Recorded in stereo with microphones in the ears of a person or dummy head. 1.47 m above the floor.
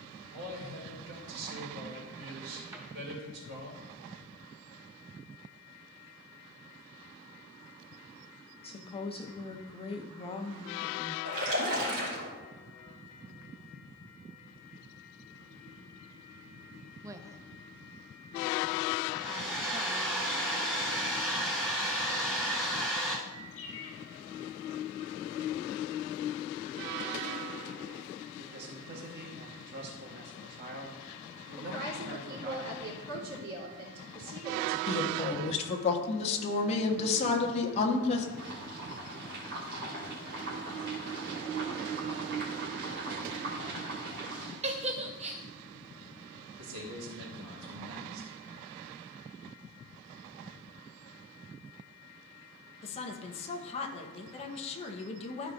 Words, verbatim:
All I have got to say about it is that if it's gone, suppose it were a great wrong. Well. The simplicity and trustfulness of a child. The cries of the people at the approach of the elephant preceded its He had almost forgotten the stormy and decidedly unpleasant. The sun has been so hot lately that I was sure you would do well.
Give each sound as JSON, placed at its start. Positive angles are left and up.
{"t": 0.3, "sound": "a man speaking", "side_deg": -65, "distance_m": 3.5}
{"t": 2.7, "sound": "a cupboard door", "side_deg": -20, "distance_m": 2.5}
{"t": 8.6, "sound": "a woman speaking", "side_deg": 25, "distance_m": 0.7}
{"t": 11.2, "sound": "a splash", "side_deg": -70, "distance_m": 2.5}
{"t": 17.0, "sound": "a woman speaking", "side_deg": -15, "distance_m": 0.6}
{"t": 19.1, "sound": "a hair dryer", "side_deg": -5, "distance_m": 1.8}
{"t": 23.3, "sound": "a bird", "side_deg": 45, "distance_m": 4.0}
{"t": 28.4, "sound": "a man speaking", "side_deg": -55, "distance_m": 1.5}
{"t": 31.6, "sound": "a woman speaking", "side_deg": -70, "distance_m": 3.5}
{"t": 34.9, "sound": "a woman speaking", "side_deg": 35, "distance_m": 1.3}
{"t": 38.4, "sound": "boiling", "side_deg": -55, "distance_m": 2.5}
{"t": 44.6, "sound": "a giggle", "side_deg": -35, "distance_m": 0.6}
{"t": 46.6, "sound": "a man speaking", "side_deg": -75, "distance_m": 3.0}
{"t": 52.8, "sound": "a woman speaking", "side_deg": 35, "distance_m": 1.1}